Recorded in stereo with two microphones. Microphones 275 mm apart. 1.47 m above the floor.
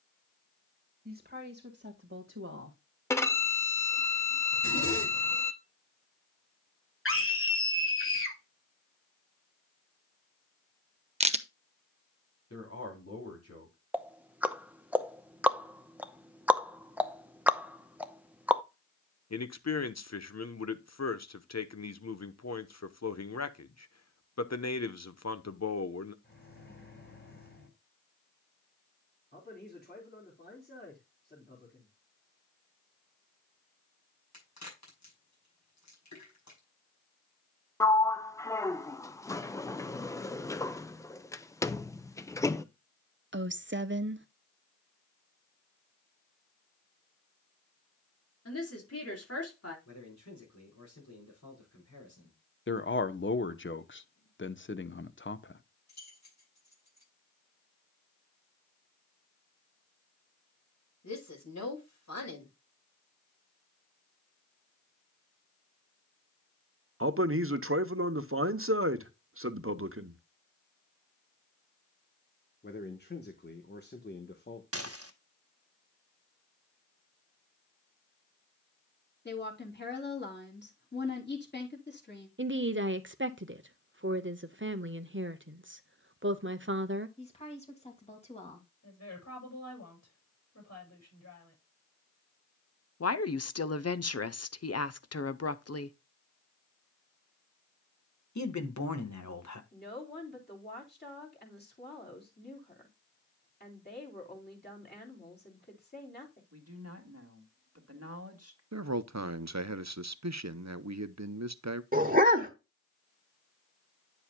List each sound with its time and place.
1.1 s a woman speaking: 35° right (ahead or behind), 2 m; by 2.8 s 60° right (ahead or behind), 1.6 m
3.1 s a violin: 10° left (ahead or behind), 0.9 m
4.5 s a zipper: 75° left (ahead or behind), 7.5 m
7.0 s a scream: 50° left (ahead or behind), 3 m
11.2 s a crack: 25° right (ahead or behind), 0.8 m
12.5 s a man speaking: 60° left (ahead or behind), 3.5 m
13.9 s ticking: 5° right (ahead or behind), 0.7 m
19.3 s a man speaking: 70° left (ahead or behind), 0.9 m
26.2 s a microwave: 35° left (ahead or behind), 4.5 m
29.3 s a man speaking: 35° left (ahead or behind), 3.5 m
34.3 s a crack: 80° left, 6 m
37.8 s a sliding door: 10° left (ahead or behind), 0.6 m
43.3 s a woman speaking: 45° right (ahead or behind), 0.5 m
48.5 s a woman speaking: 60° left (ahead or behind), 4 m
49.9 s a man speaking: 85° left, 4.5 m
52.7 s a man speaking: 45° left (ahead or behind), 0.9 m
55.9 s keys jangling: 75° left (ahead or behind), 8 m
61.0 s a woman speaking: 80° left, 5.5 m
67.0 s a man speaking: 50° right (ahead or behind), 0.8 m
72.6 s a man speaking: 35° left (ahead or behind), 1.2 m
74.7 s dishes clattering: 55° right (ahead or behind), 1.3 m
79.2 s a woman speaking: 40° left (ahead or behind), 3.5 m
82.4 s a woman speaking: 45° right (ahead or behind), 0.6 m
87.2 s a woman speaking: 25° left (ahead or behind), 2.5 m
88.8 s a woman speaking: 65° left (ahead or behind), 8.5 m
93.0 s a woman speaking: 60° left (ahead or behind), 0.7 m
98.3 s a man speaking: 85° left, 1.4 m
99.7 s a woman speaking: 35° left (ahead or behind), 3.5 m
106.5 s a woman speaking: 60° right (ahead or behind), 2.0 m
108.7 s a man speaking: 75° right (ahead or behind), 0.6 m
111.9 s a dog barking: 30° right (ahead or behind), 1.3 m